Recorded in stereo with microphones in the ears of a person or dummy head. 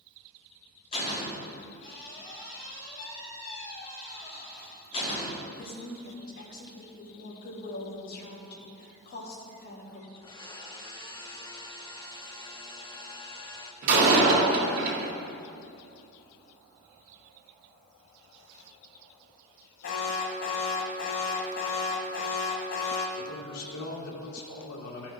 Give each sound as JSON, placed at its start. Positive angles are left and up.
{"t": 0.9, "sound": "a door slam", "side_deg": 40, "distance_m": 4.0}
{"t": 5.6, "sound": "a woman speaking", "side_deg": 55, "distance_m": 2.5}
{"t": 10.2, "sound": "a blender", "side_deg": 20, "distance_m": 0.7}
{"t": 13.8, "sound": "a door slam", "side_deg": -45, "distance_m": 2.5}
{"t": 19.8, "sound": "an alarm", "side_deg": 50, "distance_m": 1.6}
{"t": 23.2, "sound": "a man speaking", "side_deg": 85, "distance_m": 2.0}